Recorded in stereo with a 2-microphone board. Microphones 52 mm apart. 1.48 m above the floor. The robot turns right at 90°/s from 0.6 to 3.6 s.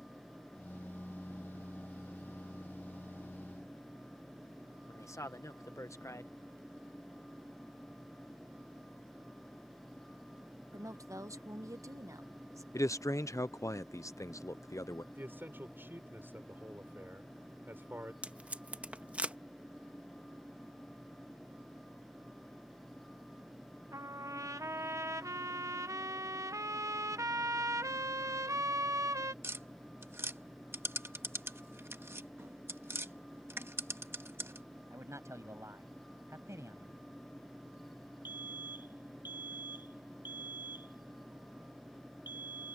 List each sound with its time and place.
4.9 s a man speaking: 65° left (ahead or behind)
10.7 s a woman speaking: 80° right
12.7 s a man speaking: 75° left (ahead or behind)
15.1 s a man speaking: 40° right (ahead or behind)
18.2 s tape being pulled: 25° right (ahead or behind)
23.9 s a trumpet: 80° right
29.4 s tapping: 50° right (ahead or behind)
34.9 s a man speaking: 60° right (ahead or behind)
38.2 s a fire alarm: 35° right (ahead or behind)